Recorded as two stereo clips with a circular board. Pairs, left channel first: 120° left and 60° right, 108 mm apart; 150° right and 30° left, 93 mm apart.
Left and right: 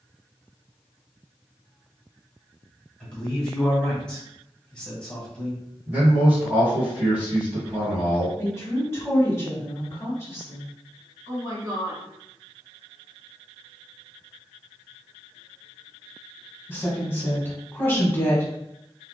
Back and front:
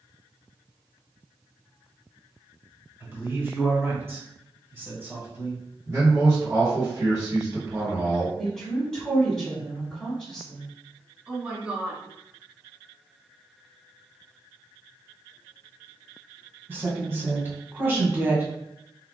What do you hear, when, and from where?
3.0 s a man speaking: 50° left, 1.6 m
5.9 s a man speaking: 5° left, 1.6 m
8.4 s a woman speaking: 135° left, 1.1 m
11.3 s a woman speaking: 40° right, 1.4 m
16.7 s a woman speaking: 70° left, 1.0 m